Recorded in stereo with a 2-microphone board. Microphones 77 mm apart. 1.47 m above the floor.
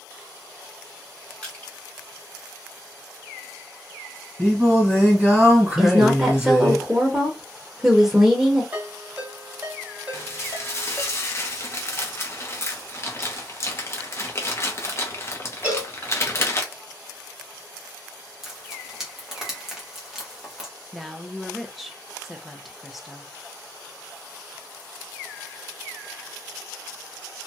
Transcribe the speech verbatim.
People think I'm crazy. Is not that fellow Corvo who is leaning? Now you are rich, said Monte Cristo.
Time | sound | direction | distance
1.4 | crushing | 15° left (ahead or behind) | 1.9 m
4.4 | singing | 20° right (ahead or behind) | 2 m
5.8 | a woman speaking | 5° right (ahead or behind) | 0.6 m
8.7 | a ringtone | 25° right (ahead or behind) | 1.6 m
10.1 | dishes clattering | 35° left (ahead or behind) | 0.7 m
15.6 | a cowbell | 30° right (ahead or behind) | 1.4 m
18.4 | frying | 5° right (ahead or behind) | 1.2 m
20.9 | a woman speaking | centre (ahead or behind) | 0.6 m